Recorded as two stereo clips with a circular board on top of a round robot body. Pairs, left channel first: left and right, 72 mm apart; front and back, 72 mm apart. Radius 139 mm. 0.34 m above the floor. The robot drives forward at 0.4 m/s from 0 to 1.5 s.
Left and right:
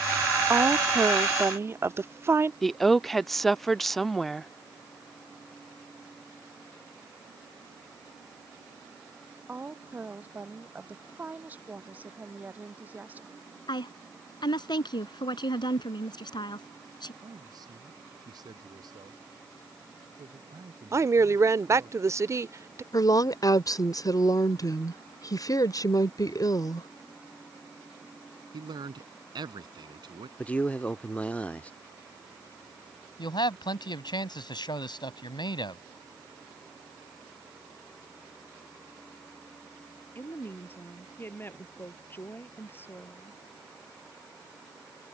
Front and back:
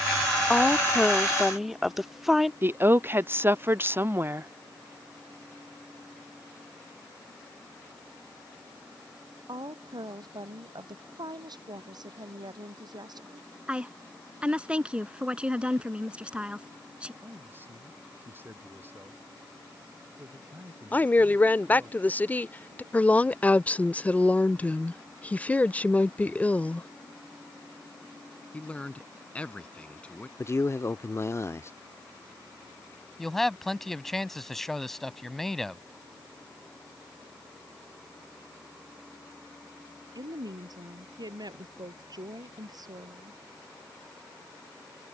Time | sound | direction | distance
0.5 | a woman speaking | 65° right | ?
2.6 | a woman speaking | 175° left | ?
9.5 | a woman speaking | 160° right | ?
13.7 | a woman speaking | 105° left | ?
17.2 | a man speaking | 120° right | ?
20.9 | a woman speaking | 60° right | ?
22.9 | a woman speaking | 65° left | ?
28.5 | a man speaking | 75° right | ?
30.4 | a man speaking | 25° left | ?
33.2 | a man speaking | 85° left | ?
40.1 | a woman speaking | 150° left | ?